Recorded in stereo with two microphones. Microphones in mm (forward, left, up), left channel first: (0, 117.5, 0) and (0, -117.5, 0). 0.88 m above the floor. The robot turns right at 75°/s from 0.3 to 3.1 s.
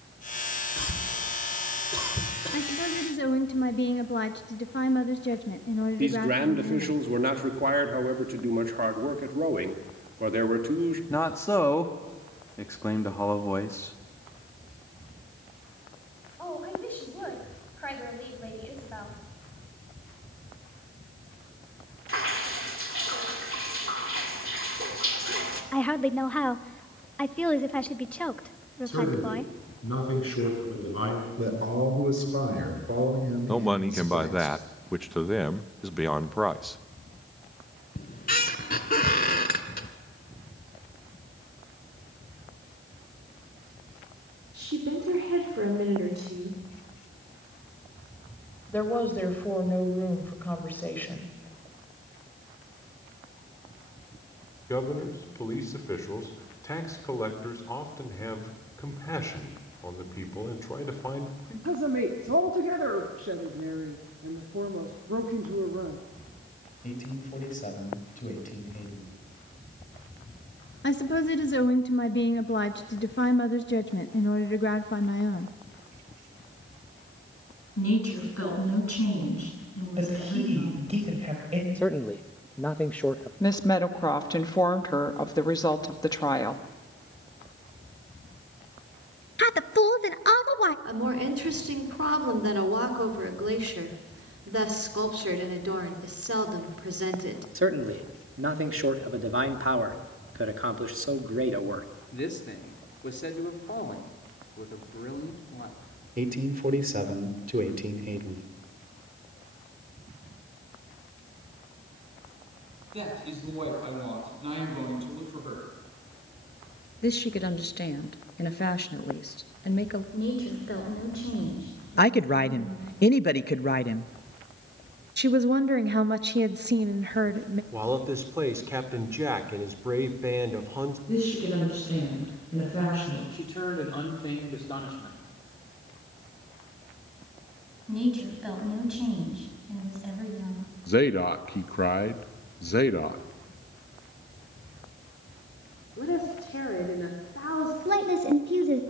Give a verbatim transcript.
I suppose it is owing to my being obliged to defy mother's judgment in order to... These grand officials were not required, however, to do much hard work at rowing, for there were two... Not so, exclaimed a hollow voice. Oh, I wish you would, cried the relieved Lady Isabel. I hardly know how. I feel as if I should be choked, replied the boy. Nothing short of a divine. Let all who aspire follow him. No money can buy that, which to them is beyond price. She bent her head for a minute or two. There was therefore no room for conversation. Governors, police officials, tax collectors often have compassion on the people and try to find... Because of mates, all together, shouted Mary, and the foremost broke into a run. eighteen forty-seven to eighteen eighty. I suppose it is owing to my being obliged to defy mother's judgment in order to gratify my own. Nature felt no change. As a he, Deacon Pepper, certainly. Nothing short of... Miss Meadowcroft informed her of the result of the trial. Had the fools and all the while. A more interesting problem than a walk over a glacier, thus sculptured and adorned, is seldom presented. Certainly, nothing short of a divine power could accomplish so great a work. This thing was said to have fallen with a brilliant light. eighteen forty-seven to eighteen eighty. That is the wife I want, and I am going to look for her. This she could understand, in a fashion at least, and make a... Nature felt no change. I could ride him. Anybody could ride him. She was wondering how much he had seen and heard. While at this place, Captain Jack and his brave band of hunters... This she could understand, in a fashion... She turned in unfeigned astonishment. Nature felt no change, and was ever young. Zadok, he cried. Zadok. Let us tear it in a thousand... Lightness infuses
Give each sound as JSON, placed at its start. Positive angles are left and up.
{"t": 0.8, "sound": "a cough", "side_deg": -70, "distance_m": 3.0}
{"t": 2.5, "sound": "a woman speaking", "azimuth_deg": 70, "distance_m": 1.3}
{"t": 6.0, "sound": "a man speaking", "side_deg": -40, "distance_m": 2.0}
{"t": 11.1, "sound": "a man speaking", "side_deg": 10, "distance_m": 1.2}
{"t": 16.4, "sound": "a woman speaking", "side_deg": 10, "distance_m": 6.5}
{"t": 22.1, "sound": "dripping", "side_deg": -60, "distance_m": 2.5}
{"t": 25.7, "sound": "a woman speaking", "side_deg": 5, "distance_m": 1.0}
{"t": 28.9, "sound": "a man speaking", "side_deg": 75, "distance_m": 7.0}
{"t": 31.4, "sound": "a man speaking", "side_deg": -55, "distance_m": 4.0}
{"t": 33.5, "sound": "a man speaking", "side_deg": 0, "distance_m": 0.7}
{"t": 38.0, "sound": "a squeak", "side_deg": 40, "distance_m": 1.1}
{"t": 44.5, "sound": "a woman speaking", "side_deg": -70, "distance_m": 2.5}
{"t": 48.7, "sound": "a woman speaking", "side_deg": 10, "distance_m": 4.0}
{"t": 54.7, "sound": "a man speaking", "side_deg": 15, "distance_m": 3.5}
{"t": 61.6, "sound": "a woman speaking", "side_deg": -70, "distance_m": 1.7}
{"t": 66.8, "sound": "a man speaking", "side_deg": 35, "distance_m": 5.5}
{"t": 70.8, "sound": "a woman speaking", "side_deg": 50, "distance_m": 1.0}
{"t": 77.8, "sound": "a woman speaking", "side_deg": 80, "distance_m": 9.0}
{"t": 80.0, "sound": "a man speaking", "side_deg": -30, "distance_m": 4.0}
{"t": 81.8, "sound": "a man speaking", "side_deg": 5, "distance_m": 0.6}
{"t": 83.4, "sound": "a woman speaking", "side_deg": 15, "distance_m": 1.5}
{"t": 89.4, "sound": "a woman speaking", "side_deg": 50, "distance_m": 0.7}
{"t": 90.8, "sound": "a woman speaking", "side_deg": -75, "distance_m": 3.0}
{"t": 97.5, "sound": "a man speaking", "side_deg": -65, "distance_m": 1.8}
{"t": 102.1, "sound": "a man speaking", "side_deg": 50, "distance_m": 2.5}
{"t": 106.2, "sound": "a man speaking", "side_deg": -35, "distance_m": 2.5}
{"t": 112.9, "sound": "a man speaking", "side_deg": -25, "distance_m": 9.0}
{"t": 117.0, "sound": "a woman speaking", "side_deg": 45, "distance_m": 1.2}
{"t": 120.1, "sound": "a woman speaking", "side_deg": 60, "distance_m": 3.0}
{"t": 122.0, "sound": "a man speaking", "side_deg": 45, "distance_m": 0.5}
{"t": 125.2, "sound": "a woman speaking", "side_deg": -45, "distance_m": 1.1}
{"t": 127.7, "sound": "a man speaking", "side_deg": -10, "distance_m": 2.5}
{"t": 131.1, "sound": "a woman speaking", "side_deg": 20, "distance_m": 9.5}
{"t": 133.3, "sound": "a man speaking", "side_deg": 20, "distance_m": 3.0}
{"t": 137.9, "sound": "a woman speaking", "side_deg": 0, "distance_m": 5.5}
{"t": 140.9, "sound": "a man speaking", "side_deg": 45, "distance_m": 0.8}
{"t": 146.0, "sound": "a woman speaking", "side_deg": 70, "distance_m": 2.5}
{"t": 147.8, "sound": "a woman speaking", "side_deg": -45, "distance_m": 1.7}